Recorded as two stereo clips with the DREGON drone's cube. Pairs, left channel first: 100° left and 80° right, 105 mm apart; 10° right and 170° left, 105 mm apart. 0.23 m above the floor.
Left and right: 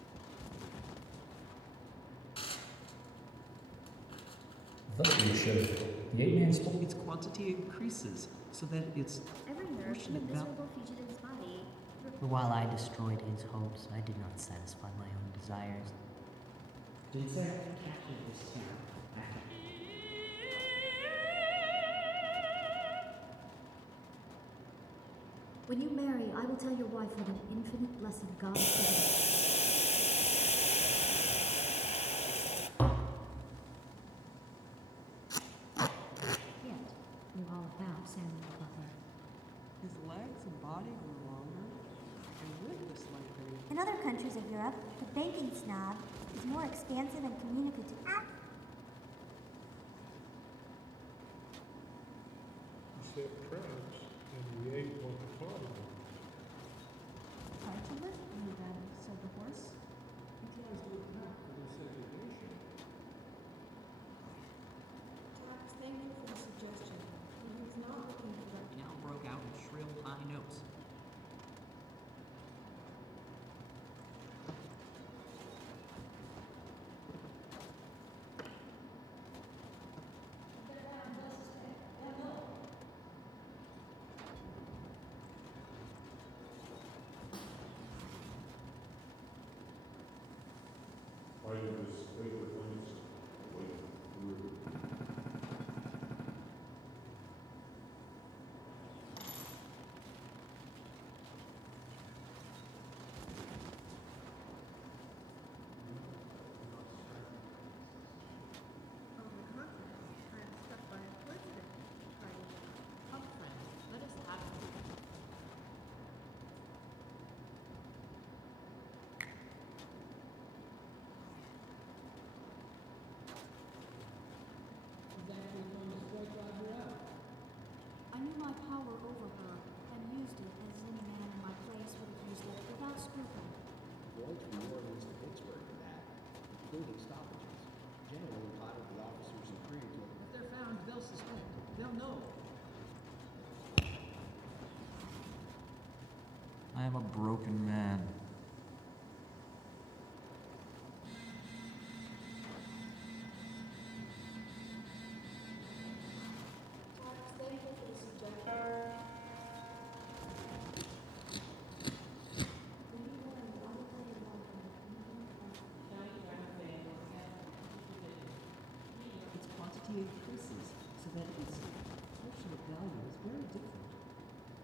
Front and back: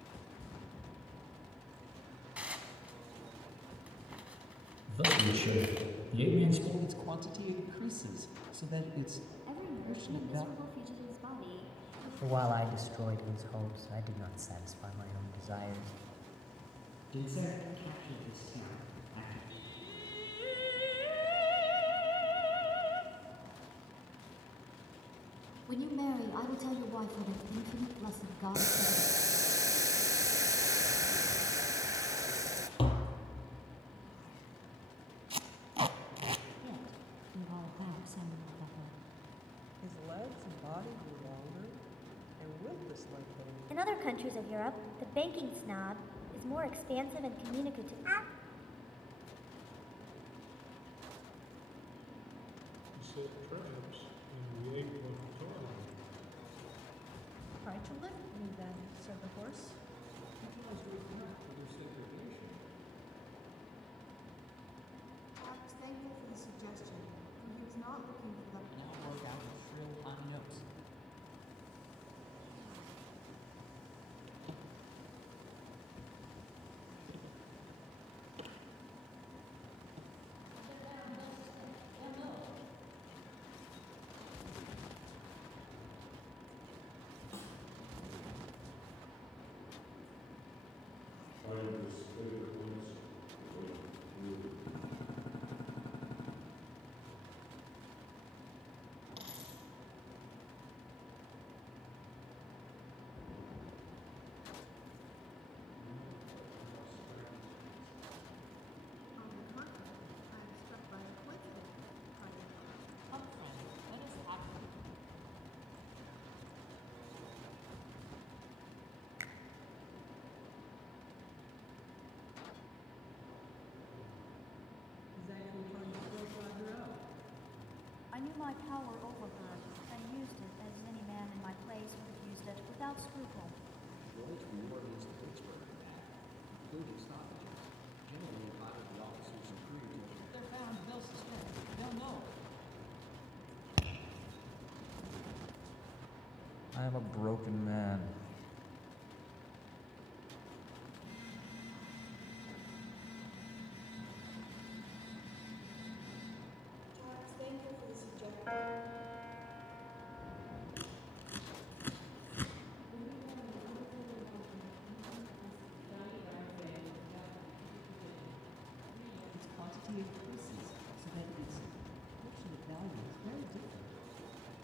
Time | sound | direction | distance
2.4 | dishes clattering | 95° left | 1.5 m
4.9 | a man speaking | 150° left | 4 m
6.8 | a man speaking | 175° right | 1.8 m
9.5 | a woman speaking | 170° right | 2.5 m
12.2 | a man speaking | 170° right | 1.7 m
17.1 | a man speaking | 40° right | 3 m
19.5 | singing | 15° right | 1.2 m
25.7 | a woman speaking | 35° left | 2.0 m
28.5 | boiling | 110° left | 0.8 m
32.8 | tapping | 25° left | 2 m
35.3 | tape being pulled | 150° left | 0.8 m
36.6 | a woman speaking | 175° left | 2.5 m
39.8 | a woman speaking | 175° right | 1.4 m
43.7 | a woman speaking | 120° right | 1.3 m
48.0 | a child speaking | 125° right | 0.7 m
53.0 | a man speaking | 165° left | 3 m
57.6 | a woman speaking | 105° right | 1.5 m
60.4 | a man speaking | 150° left | 4.5 m
65.3 | a woman speaking | 65° right | 3 m
68.7 | a man speaking | 10° left | 2 m
74.3 | a drawer | 160° left | 2 m
80.6 | a man speaking | 125° left | 9.5 m
87.3 | a snare drum | 55° left | 3 m
91.4 | a man speaking | 35° left | 6 m
94.7 | a gunshot | 30° left | 3 m
99.2 | a dropped coin | 135° left | 4 m
105.8 | a man speaking | 25° left | 9 m
109.2 | a woman speaking | 35° left | 3 m
113.1 | a woman speaking | 140° left | 2 m
119.2 | a finger snap | 140° right | 1.1 m
125.2 | a man speaking | 100° right | 3 m
128.1 | a woman speaking | 85° right | 1.6 m
134.1 | a man speaking | 145° left | 2.5 m
140.2 | a man speaking | 40° right | 2 m
143.8 | tapping | 120° left | 0.8 m
146.7 | a man speaking | 15° left | 1.0 m
151.0 | a phone buzzing | 10° left | 5 m
156.9 | a woman speaking | 135° left | 6.5 m
158.5 | a piano | 90° right | 6 m
160.8 | scissors | 60° left | 1.4 m
162.9 | a woman speaking | 25° right | 7.5 m
165.7 | a man speaking | 45° right | 6.5 m
169.3 | a man speaking | 130° left | 1.9 m